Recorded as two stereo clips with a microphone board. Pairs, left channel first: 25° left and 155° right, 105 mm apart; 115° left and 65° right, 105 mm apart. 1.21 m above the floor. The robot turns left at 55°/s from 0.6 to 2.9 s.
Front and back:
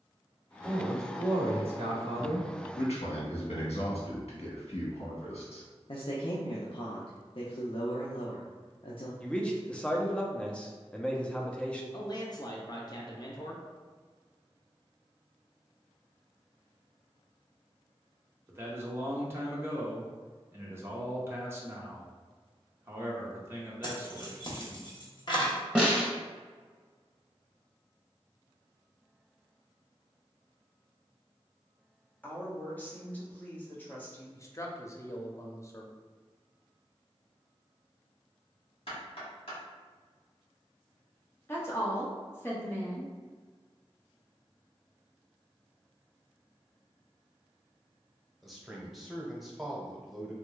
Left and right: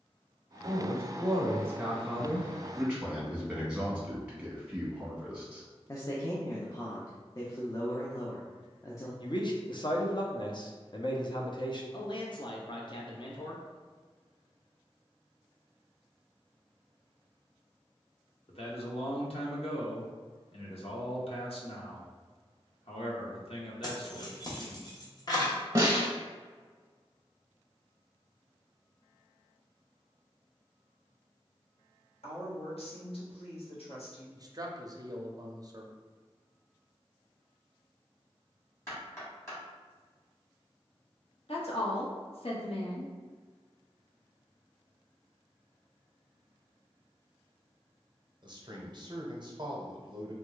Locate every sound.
0.6 s a man speaking: 80° right, 1.1 m; by 2.5 s straight behind, 1.1 m
2.8 s a man speaking: 30° left, 1.0 m; by 5.7 s 25° left, 1.0 m
5.9 s a man speaking: 55° left, 0.5 m
9.2 s a man speaking: 100° left, 0.5 m
11.9 s a man speaking: 70° left, 0.5 m
18.5 s a man speaking: 135° left, 0.8 m
23.8 s keys jangling: 65° left, 0.8 m
25.8 s a snare drum: 95° right, 1.1 m
32.2 s a woman speaking: 95° left, 1.3 m
34.4 s a man speaking: 30° right, 0.5 m
38.9 s knocking: 45° left, 1.8 m
41.5 s a woman speaking: 90° left, 1.0 m
48.4 s a man speaking: 70° right, 0.7 m